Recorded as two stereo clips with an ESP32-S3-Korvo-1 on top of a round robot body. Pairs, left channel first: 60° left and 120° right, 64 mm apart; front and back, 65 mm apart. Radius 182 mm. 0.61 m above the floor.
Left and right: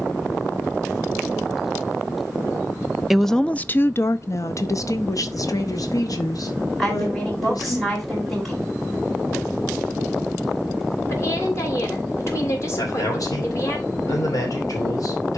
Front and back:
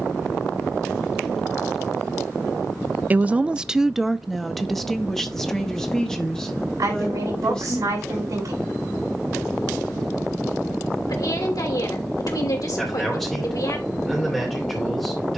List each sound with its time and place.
3.1 s a woman speaking: 160° left, 0.6 m; by 7.8 s 75° left, 2.5 m
6.8 s a woman speaking: 150° left, 7.5 m
11.1 s a woman speaking: 15° left, 3 m
12.8 s a man speaking: 85° left, 3.5 m